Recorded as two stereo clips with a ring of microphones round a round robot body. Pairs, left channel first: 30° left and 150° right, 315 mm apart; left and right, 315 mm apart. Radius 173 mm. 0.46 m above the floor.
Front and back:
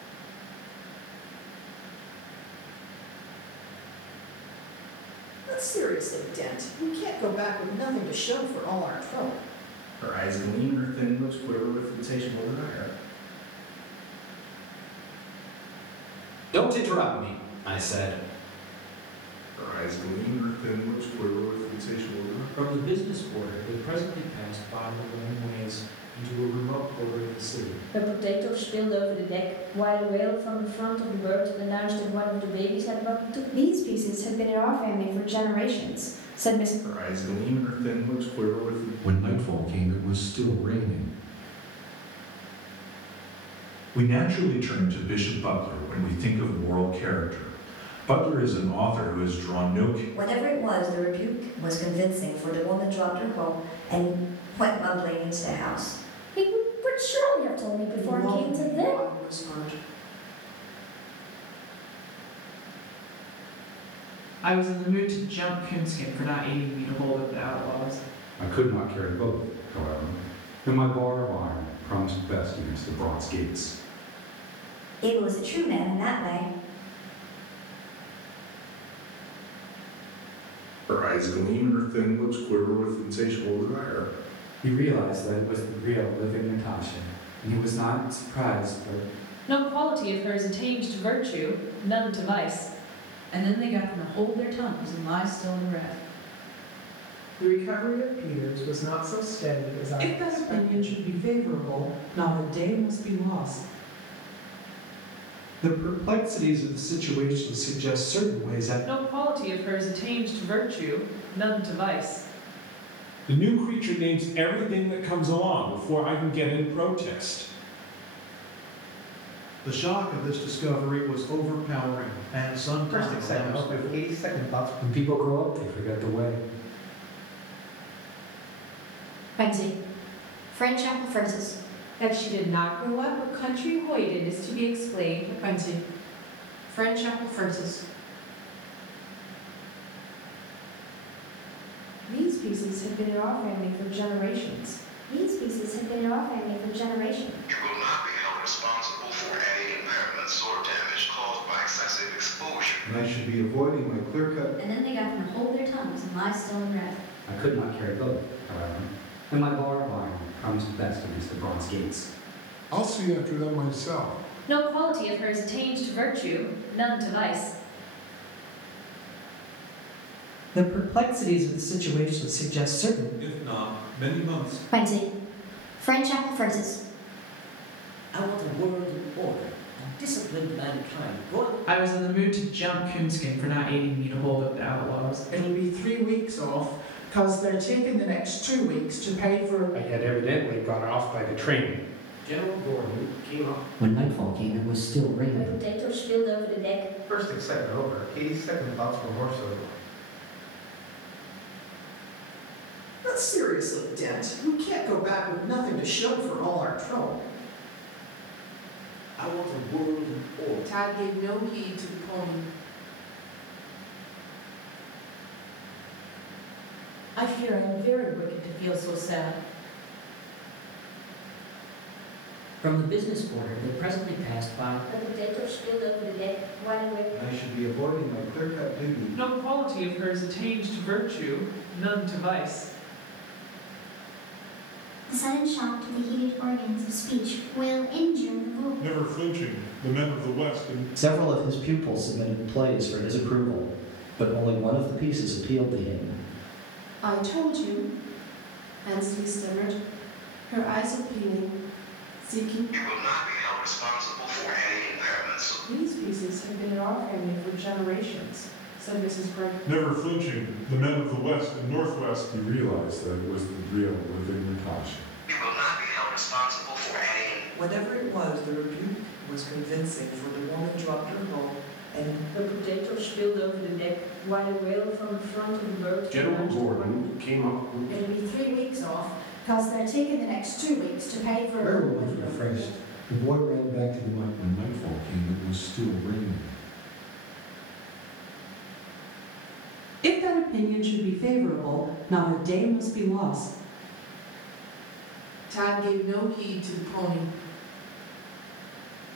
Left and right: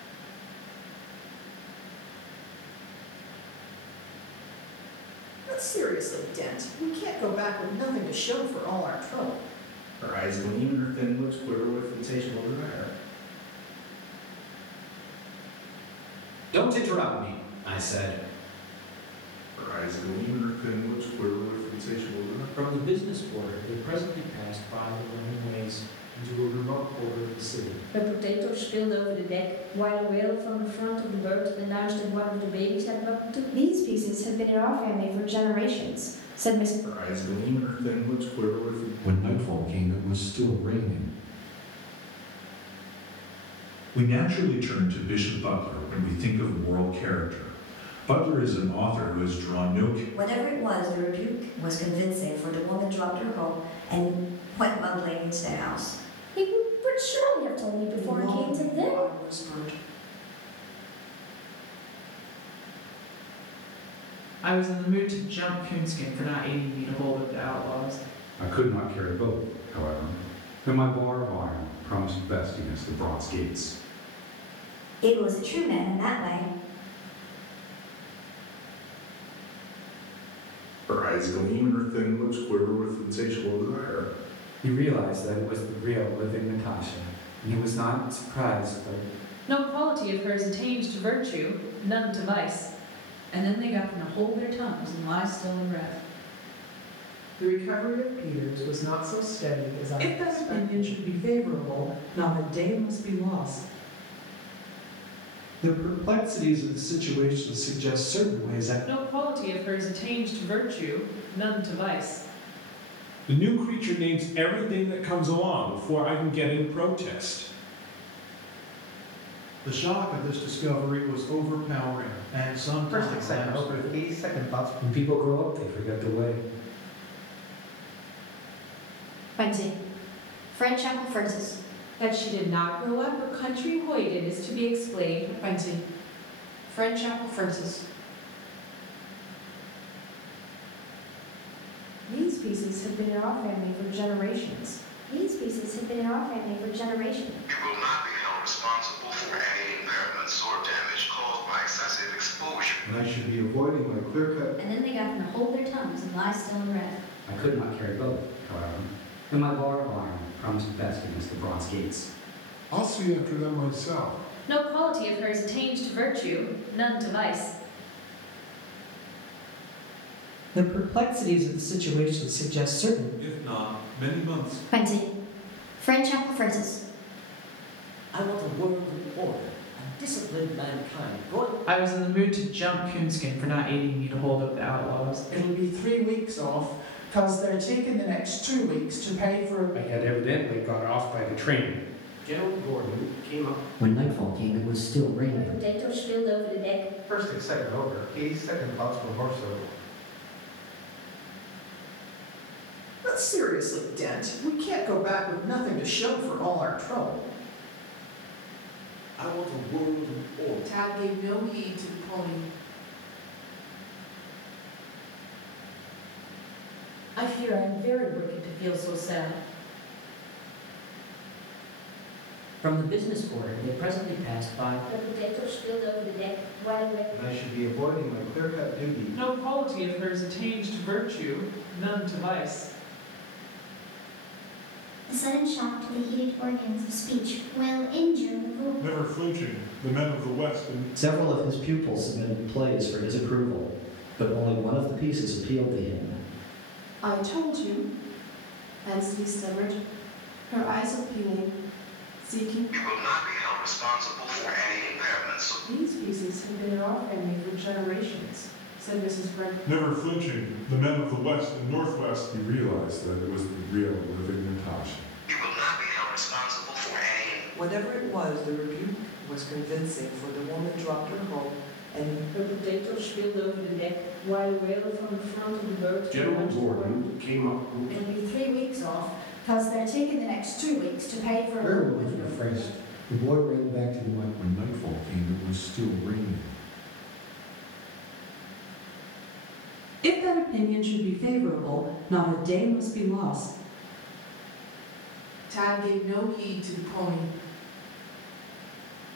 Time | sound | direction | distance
5.5 | a woman speaking | 60° left | 0.8 m
10.0 | a man speaking | 175° left | 1.4 m
16.5 | a man speaking | 70° right | 1.1 m
19.6 | a man speaking | 35° left | 1.7 m
22.6 | a man speaking | 145° right | 1.3 m
27.9 | a woman speaking | 95° left | 0.8 m
33.5 | a woman speaking | 30° right | 0.8 m
36.8 | a man speaking | 130° left | 0.7 m
39.0 | a man speaking | 145° right | 1.0 m
44.0 | a man speaking | 105° left | 1.4 m
50.1 | a woman speaking | 90° left | 1.6 m
56.4 | a woman speaking | 50° right | 0.9 m
57.9 | a woman speaking | 35° right | 1.3 m
64.4 | a woman speaking | 10° left | 1.9 m
68.4 | a man speaking | 60° right | 1.7 m
75.0 | a woman speaking | 85° left | 1.8 m
80.9 | a man speaking | 170° left | 1.0 m
84.6 | a man speaking | 10° right | 1.1 m
89.5 | a woman speaking | 30° right | 0.8 m
93.3 | a woman speaking | 135° right | 1.2 m
97.4 | a woman speaking | 65° left | 0.9 m
100.0 | a woman speaking | 175° right | 1.4 m
105.6 | a man speaking | 155° right | 1.2 m
108.8 | a woman speaking | 130° left | 0.9 m
113.3 | a man speaking | 55° left | 0.7 m
119.7 | a man speaking | 55° right | 0.7 m
122.9 | a man speaking | 25° left | 0.7 m
124.8 | a man speaking | 115° left | 1.0 m
129.4 | a woman speaking | 175° left | 1.1 m
132.0 | a woman speaking | 45° left | 0.9 m
135.4 | a woman speaking | straight behind | 1.6 m
142.1 | a woman speaking | 20° left | 0.9 m
145.1 | a woman speaking | 175° left | 1.2 m
147.5 | a man speaking | 95° right | 0.8 m
152.8 | a man speaking | 100° right | 1.5 m
154.6 | a woman speaking | 40° left | 1.4 m
157.3 | a man speaking | 105° left | 1.6 m
162.7 | a man speaking | 120° left | 0.7 m
164.5 | a woman speaking | 80° left | 1.0 m
170.6 | a man speaking | 40° right | 0.9 m
173.2 | a man speaking | 105° right | 1.1 m
174.7 | a woman speaking | 100° left | 0.7 m
178.1 | a man speaking | 145° right | 0.7 m
181.7 | a woman speaking | 5° right | 0.9 m
185.3 | a woman speaking | 5° right | 1.7 m
189.7 | a man speaking | 125° left | 0.9 m
192.2 | a man speaking | 70° left | 1.4 m
193.8 | a man speaking | 155° left | 0.8 m
195.3 | a woman speaking | 150° right | 1.2 m
197.1 | a man speaking | 90° right | 1.6 m
203.0 | a woman speaking | 5° left | 1.0 m
209.2 | a man speaking | 25° left | 1.9 m
210.7 | a woman speaking | 55° right | 1.3 m
217.2 | a woman speaking | 45° left | 1.4 m
222.6 | a man speaking | 125° right | 1.1 m
224.9 | a woman speaking | 105° right | 1.5 m
227.1 | a man speaking | 85° left | 1.9 m
229.2 | a woman speaking | 15° left | 1.9 m
235.1 | a woman speaking | 30° left | 1.6 m
238.8 | a man speaking | 160° right | 0.8 m
241.0 | a man speaking | 105° right | 0.9 m
247.0 | a woman speaking | 160° right | 1.0 m
252.7 | a man speaking | 10° left | 0.7 m
255.6 | a woman speaking | 70° right | 1.6 m
259.7 | a man speaking | 90° left | 2.0 m
262.3 | a man speaking | 75° left | 0.8 m
265.3 | a man speaking | 105° left | 0.8 m
267.6 | a woman speaking | 175° right | 1.1 m
272.3 | a woman speaking | 35° left | 1.5 m
276.1 | a man speaking | 60° right | 1.4 m
277.9 | a woman speaking | 65° left | 1.0 m
281.6 | a man speaking | 20° left | 1.2 m
284.4 | a man speaking | 20° right | 0.7 m
290.0 | a woman speaking | 75° right | 1.7 m
295.5 | a woman speaking | 55° left | 1.0 m